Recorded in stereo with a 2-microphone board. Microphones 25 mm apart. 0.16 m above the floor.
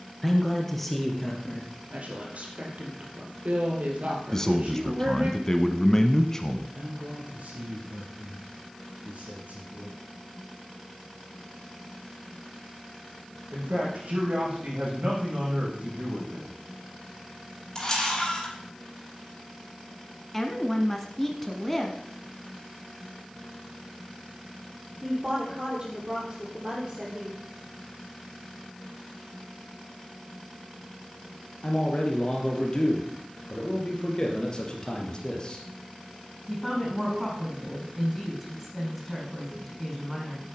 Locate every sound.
0.2 s a man speaking: 5° left (ahead or behind), 2.5 m; by 1.7 s 10° left (ahead or behind), 3.5 m
1.9 s a woman speaking: 60° right (ahead or behind), 4 m
4.3 s a man speaking: 20° left (ahead or behind), 1.0 m
6.8 s a man speaking: 70° right (ahead or behind), 5 m
13.5 s a man speaking: 80° right, 7 m
17.8 s a camera shutter: 25° left (ahead or behind), 5 m
20.3 s a woman speaking: 10° left (ahead or behind), 1.3 m
25.0 s a woman speaking: 35° right (ahead or behind), 5.5 m
31.6 s a man speaking: 30° left (ahead or behind), 3 m
36.5 s a woman speaking: 5° right (ahead or behind), 7.5 m